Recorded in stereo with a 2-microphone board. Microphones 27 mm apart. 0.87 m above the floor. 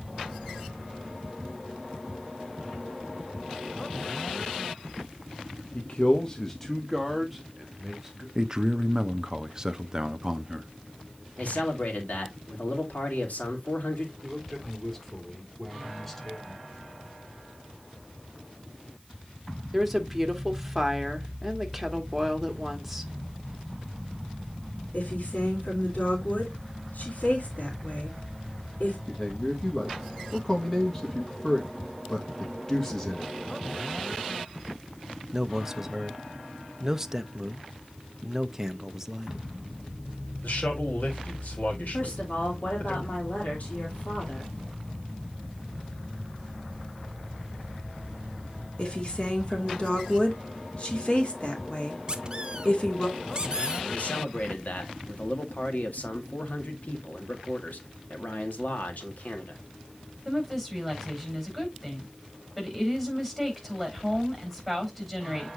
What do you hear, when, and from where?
5.7 s a man speaking: 45° left (ahead or behind), 0.8 m; by 8.2 s 10° right (ahead or behind), 1.7 m
8.3 s a man speaking: 20° right (ahead or behind), 0.6 m
11.4 s a man speaking: 70° left (ahead or behind), 3 m
14.2 s a man speaking: 15° left (ahead or behind), 2 m
19.7 s a woman speaking: centre (ahead or behind), 1.5 m
24.9 s a woman speaking: 70° left (ahead or behind), 3 m
29.1 s a man speaking: 20° left (ahead or behind), 1.2 m
35.3 s a man speaking: 15° right (ahead or behind), 0.6 m
40.4 s a man speaking: 70° left (ahead or behind), 3 m
41.9 s a woman speaking: 55° left (ahead or behind), 2.5 m
48.8 s a woman speaking: 40° left (ahead or behind), 2 m
52.1 s a squeak: 25° right (ahead or behind), 0.9 m
53.9 s a man speaking: 65° left (ahead or behind), 1.9 m
60.2 s a woman speaking: 10° left (ahead or behind), 4 m